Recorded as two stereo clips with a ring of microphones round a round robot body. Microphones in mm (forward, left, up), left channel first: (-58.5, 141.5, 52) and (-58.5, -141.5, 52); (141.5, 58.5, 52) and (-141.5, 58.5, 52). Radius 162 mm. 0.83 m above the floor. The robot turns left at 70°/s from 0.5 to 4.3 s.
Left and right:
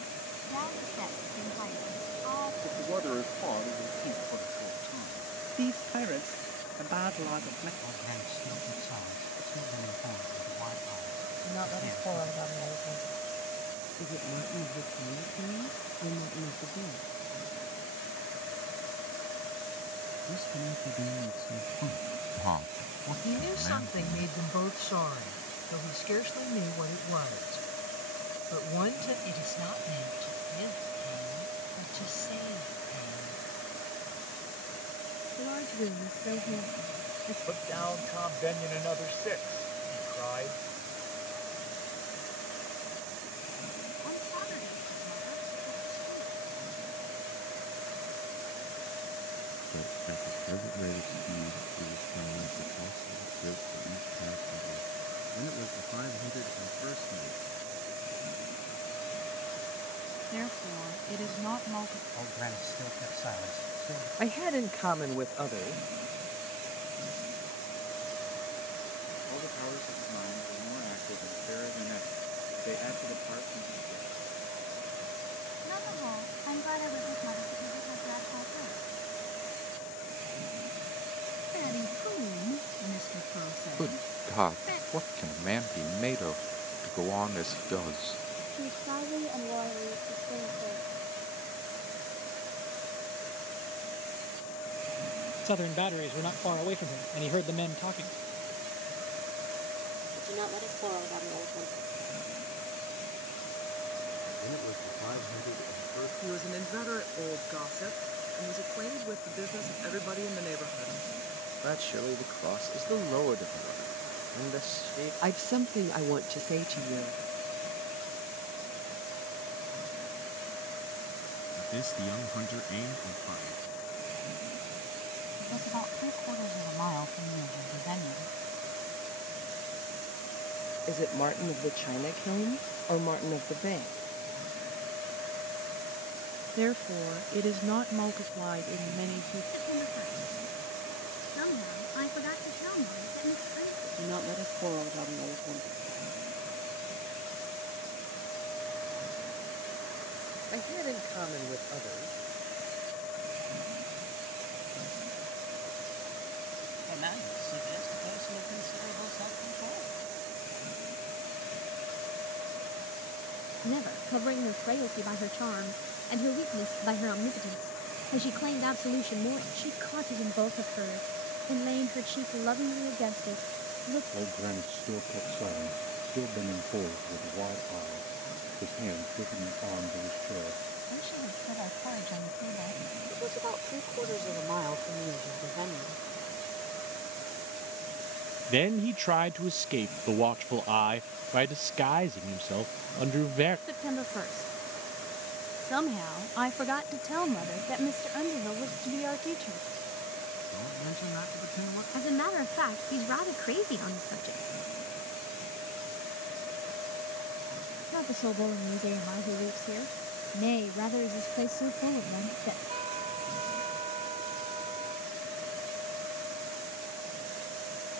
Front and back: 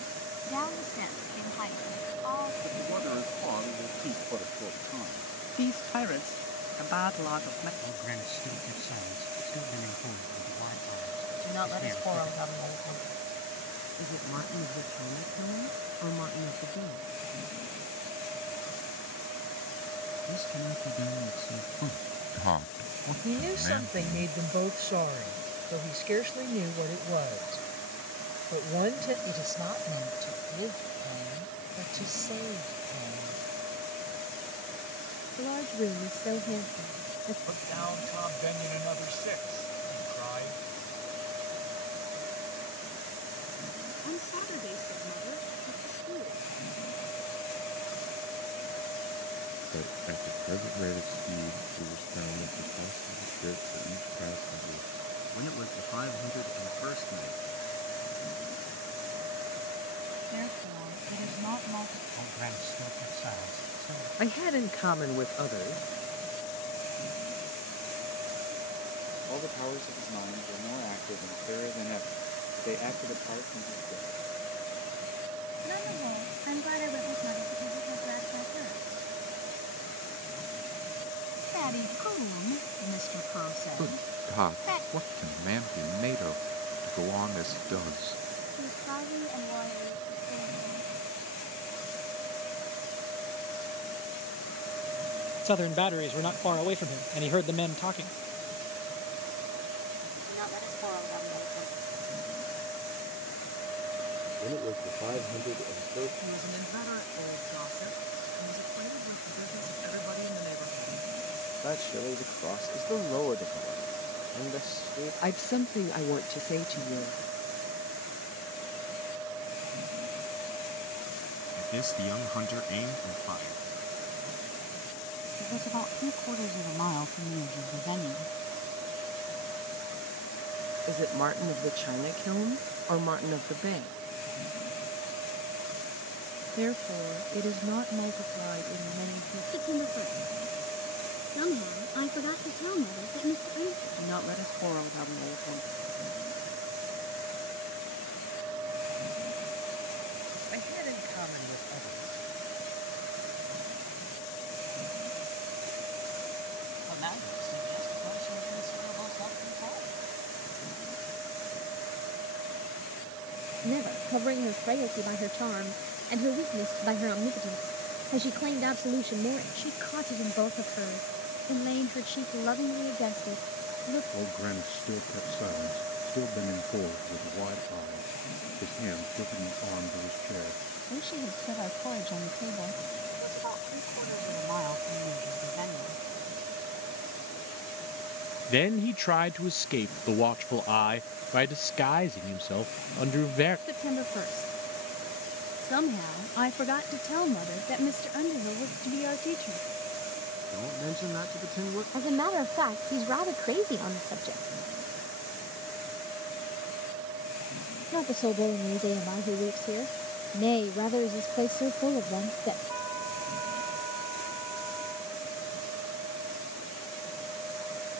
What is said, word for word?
Long steps in height are... If the weather is hot, it will heat for a short time. These turrets are bad lot of black. All grand stupid sounds, smooth and informed with the wide eyes. Do not let his forum dominate him. Is it Martin Victoria coming, or Martin of the Dead? This cannot be done except funk, pop, or He knew something made them both sorry, though he scarcely knew what it was. But one to... It is not meant to give pain, but to save pain. The large room was so handsome. Put down Tom Benyon another six, he cried. On Saturday, said Mother, at school. But at the present rate of speed, it was found that the cost of the trip for each passenger, when it was the five hundred first night. Therefore, it is not multiple. All grand stilted sounds. I had in common with others. All the powers of his mind were more active and clearer than ever. They acted apart from his will. But on the whole, I'm glad I went with Mother because it has gratified her. Fatty Poon, Mister Crow said. Good God, Fat what can a man be made of to go on as he does? She was proudly and loyally disdainful. Southern batteries were not far away from him, and he heard the men talking. Do not let us quarrel about an old one. When it was the five hundred first... He was an inveterate old gossip, and was acquainted with the business of everybody in the neighborhood. But surely the cross is the Lord of the land, and the street... I've something I want to say to you. At this, the young hunter aimed and fired. It was about three quarters of a mile from the edge of the venue. Is it Martin of the China Kiln, or Martin of the Bay? Therefore, it is not multiplied in many people. September first. Somehow, I forgot to tell Mother that Miss Princess... Do not let us quarrel about an old one. I had in common with others. But now you suggest a person of considerable self-control. Never, covering her frailty by her charm, and her weakness by her omnipotence, has she claimed absolution more. She caught it in both of hers, and laying her cheek lovingly against it, looked... All Granite still kept silence, still bending forward with wide eyes, his hands gripping the arms of his chair. When she had set our cards on the table, it was about three quarters of a mile from the edge of the venue. Then he tried to escape the watchful eye by disguising himself under ver... September first. Somehow, I forgot to tell Mother that Mister Underhill was to be our teacher. Don't mention that to the Tin Wood. As a matter of fact, he's rather crazy on the subject. Not the sole Bolognese am I who weeps here. Nay, rather is this place so full of them that...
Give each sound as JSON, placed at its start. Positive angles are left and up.
{"t": 0.5, "sound": "a woman speaking", "azimuth_deg": 90}
{"t": 2.6, "sound": "a man speaking", "azimuth_deg": -145}
{"t": 5.6, "sound": "a man speaking", "azimuth_deg": -30}
{"t": 7.8, "sound": "a man speaking", "azimuth_deg": 55}
{"t": 11.3, "sound": "a woman speaking", "azimuth_deg": 15}
{"t": 14.0, "sound": "a woman speaking", "azimuth_deg": 25}
{"t": 20.3, "sound": "a man speaking", "azimuth_deg": 25}
{"t": 21.8, "sound": "a man speaking", "azimuth_deg": 45}
{"t": 23.2, "sound": "a woman speaking", "azimuth_deg": 120}
{"t": 29.2, "sound": "a woman speaking", "azimuth_deg": 100}
{"t": 35.4, "sound": "a woman speaking", "azimuth_deg": 55}
{"t": 37.5, "sound": "a man speaking", "azimuth_deg": 175}
{"t": 44.0, "sound": "a woman speaking", "azimuth_deg": 70}
{"t": 49.7, "sound": "a man speaking", "azimuth_deg": 40}
{"t": 55.3, "sound": "a man speaking", "azimuth_deg": 30}
{"t": 60.3, "sound": "a woman speaking", "azimuth_deg": 180}
{"t": 62.1, "sound": "a man speaking", "azimuth_deg": 170}
{"t": 64.2, "sound": "a man speaking", "azimuth_deg": 0}
{"t": 69.3, "sound": "a man speaking", "azimuth_deg": 55}
{"t": 75.6, "sound": "a woman speaking", "azimuth_deg": 125}
{"t": 81.5, "sound": "a woman speaking", "azimuth_deg": 30}
{"t": 83.8, "sound": "a man speaking", "azimuth_deg": 180}
{"t": 88.5, "sound": "a woman speaking", "azimuth_deg": -160}
{"t": 95.5, "sound": "a man speaking", "azimuth_deg": 50}
{"t": 100.2, "sound": "a woman speaking", "azimuth_deg": -160}
{"t": 104.4, "sound": "a man speaking", "azimuth_deg": 110}
{"t": 106.2, "sound": "a woman speaking", "azimuth_deg": -175}
{"t": 111.6, "sound": "a man speaking", "azimuth_deg": -75}
{"t": 115.2, "sound": "a woman speaking", "azimuth_deg": -50}
{"t": 121.6, "sound": "a man speaking", "azimuth_deg": 35}
{"t": 125.4, "sound": "a woman speaking", "azimuth_deg": 70}
{"t": 130.9, "sound": "a woman speaking", "azimuth_deg": 150}
{"t": 136.6, "sound": "a woman speaking", "azimuth_deg": -130}
{"t": 139.5, "sound": "a woman speaking", "azimuth_deg": 75}
{"t": 143.8, "sound": "a woman speaking", "azimuth_deg": -20}
{"t": 150.5, "sound": "a man speaking", "azimuth_deg": -165}
{"t": 156.9, "sound": "a man speaking", "azimuth_deg": -150}
{"t": 163.6, "sound": "a woman speaking", "azimuth_deg": 130}
{"t": 169.6, "sound": "a woman speaking", "azimuth_deg": -40}
{"t": 174.1, "sound": "a man speaking", "azimuth_deg": -30}
{"t": 180.9, "sound": "a woman speaking", "azimuth_deg": 75}
{"t": 183.1, "sound": "a woman speaking", "azimuth_deg": -165}
{"t": 188.5, "sound": "a man speaking", "azimuth_deg": -40}
{"t": 193.7, "sound": "a woman speaking", "azimuth_deg": 0}
{"t": 200.5, "sound": "a man speaking", "azimuth_deg": 105}
{"t": 201.9, "sound": "a woman speaking", "azimuth_deg": 110}
{"t": 207.9, "sound": "a woman speaking", "azimuth_deg": 70}
{"t": 212.7, "sound": "a trumpet", "azimuth_deg": -160}